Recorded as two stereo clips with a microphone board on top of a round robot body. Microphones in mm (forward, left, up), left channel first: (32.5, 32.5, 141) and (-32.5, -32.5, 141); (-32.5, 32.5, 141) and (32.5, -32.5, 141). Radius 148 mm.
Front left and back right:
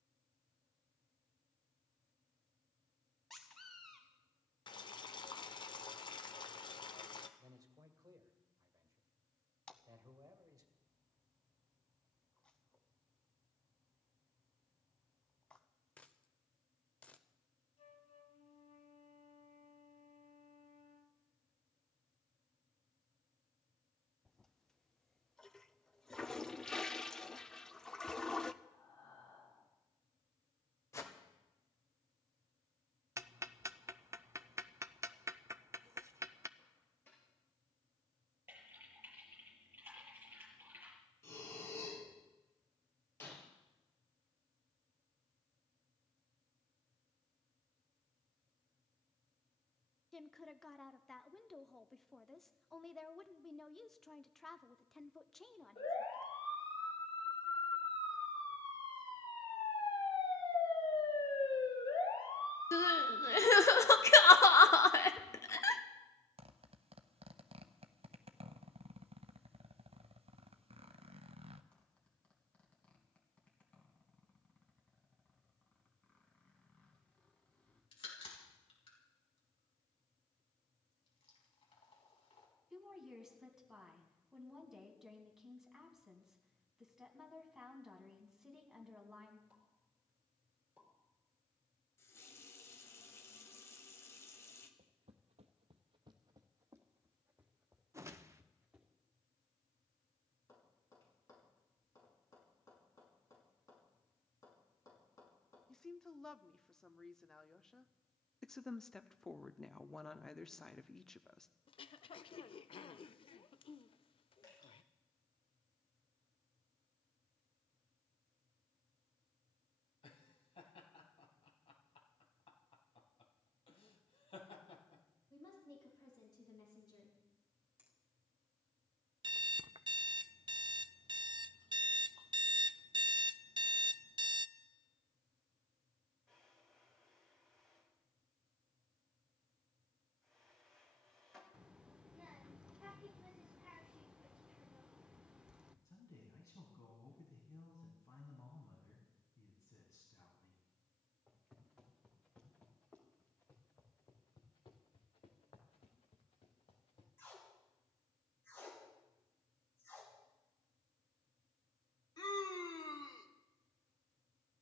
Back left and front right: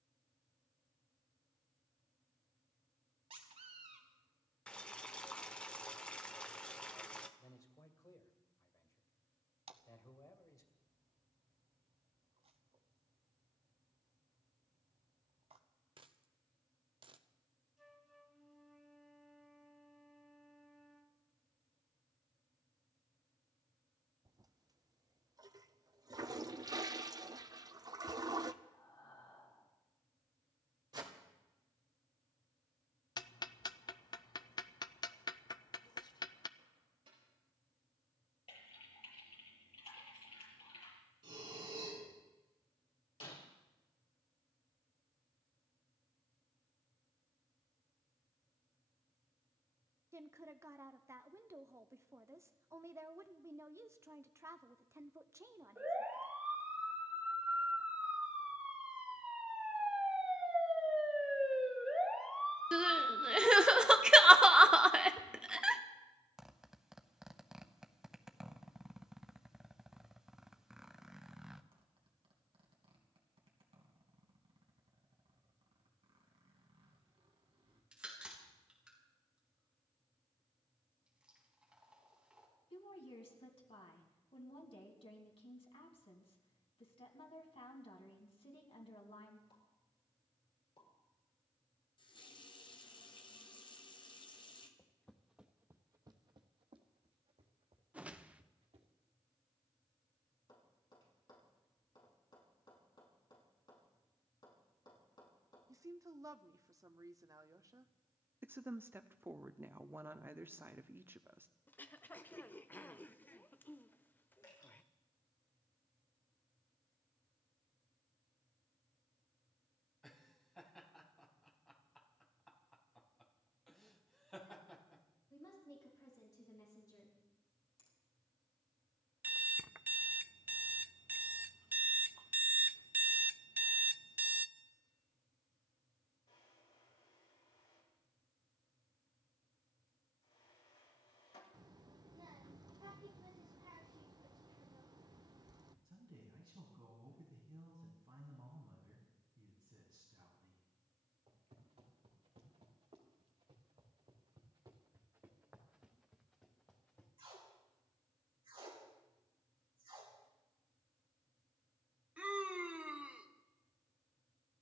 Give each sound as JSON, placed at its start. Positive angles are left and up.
{"t": 3.3, "sound": "a squeak", "azimuth_deg": -40, "distance_m": 2.5}
{"t": 4.7, "sound": "boiling", "azimuth_deg": 60, "distance_m": 1.1}
{"t": 7.4, "sound": "a man speaking", "azimuth_deg": 180, "distance_m": 2.5}
{"t": 9.7, "sound": "a splash", "azimuth_deg": -35, "distance_m": 0.8}
{"t": 16.0, "sound": "a dropped coin", "azimuth_deg": -30, "distance_m": 0.9}
{"t": 17.8, "sound": "a flute", "azimuth_deg": 45, "distance_m": 1.4}
{"t": 24.2, "sound": "a toilet flushing", "azimuth_deg": -35, "distance_m": 0.7}
{"t": 28.6, "sound": "breathing", "azimuth_deg": 90, "distance_m": 3.5}
{"t": 30.9, "sound": "a whoosh", "azimuth_deg": -10, "distance_m": 1.9}
{"t": 33.2, "sound": "ticking", "azimuth_deg": 170, "distance_m": 0.6}
{"t": 36.6, "sound": "a microwave", "azimuth_deg": -25, "distance_m": 7.0}
{"t": 38.5, "sound": "typing on a keyboard", "azimuth_deg": 155, "distance_m": 5.5}
{"t": 41.2, "sound": "breathing", "azimuth_deg": -15, "distance_m": 5.0}
{"t": 43.2, "sound": "breaking glass", "azimuth_deg": 110, "distance_m": 4.5}
{"t": 50.1, "sound": "a woman speaking", "azimuth_deg": -40, "distance_m": 1.0}
{"t": 55.8, "sound": "a siren", "azimuth_deg": 25, "distance_m": 5.5}
{"t": 62.7, "sound": "crying", "azimuth_deg": 30, "distance_m": 1.3}
{"t": 66.4, "sound": "a zipper", "azimuth_deg": -130, "distance_m": 0.8}
{"t": 71.7, "sound": "a zipper", "azimuth_deg": -30, "distance_m": 3.0}
{"t": 77.9, "sound": "a crack", "azimuth_deg": 35, "distance_m": 4.5}
{"t": 82.7, "sound": "a woman speaking", "azimuth_deg": 140, "distance_m": 3.5}
{"t": 89.5, "sound": "a pop", "azimuth_deg": 150, "distance_m": 5.5}
{"t": 92.0, "sound": "a running tap", "azimuth_deg": 105, "distance_m": 1.7}
{"t": 94.8, "sound": "footsteps", "azimuth_deg": -155, "distance_m": 1.1}
{"t": 97.9, "sound": "a whoosh", "azimuth_deg": -110, "distance_m": 1.1}
{"t": 100.5, "sound": "tapping", "azimuth_deg": 100, "distance_m": 6.0}
{"t": 105.7, "sound": "a woman speaking", "azimuth_deg": -35, "distance_m": 0.9}
{"t": 108.4, "sound": "a woman speaking", "azimuth_deg": -35, "distance_m": 0.9}
{"t": 111.7, "sound": "throat clearing", "azimuth_deg": 65, "distance_m": 0.6}
{"t": 114.4, "sound": "dripping", "azimuth_deg": 90, "distance_m": 7.0}
{"t": 120.0, "sound": "laughter", "azimuth_deg": 50, "distance_m": 3.0}
{"t": 125.3, "sound": "a woman speaking", "azimuth_deg": 85, "distance_m": 4.0}
{"t": 127.8, "sound": "a finger snap", "azimuth_deg": 155, "distance_m": 4.5}
{"t": 129.2, "sound": "an alarm clock", "azimuth_deg": -110, "distance_m": 0.5}
{"t": 136.3, "sound": "a drawer", "azimuth_deg": 130, "distance_m": 7.5}
{"t": 141.5, "sound": "a child speaking", "azimuth_deg": -60, "distance_m": 1.2}
{"t": 145.8, "sound": "a man speaking", "azimuth_deg": -5, "distance_m": 3.5}
{"t": 151.3, "sound": "footsteps", "azimuth_deg": -40, "distance_m": 5.0}
{"t": 157.2, "sound": "tape being pulled", "azimuth_deg": -20, "distance_m": 5.0}
{"t": 162.2, "sound": "a scream", "azimuth_deg": 25, "distance_m": 2.0}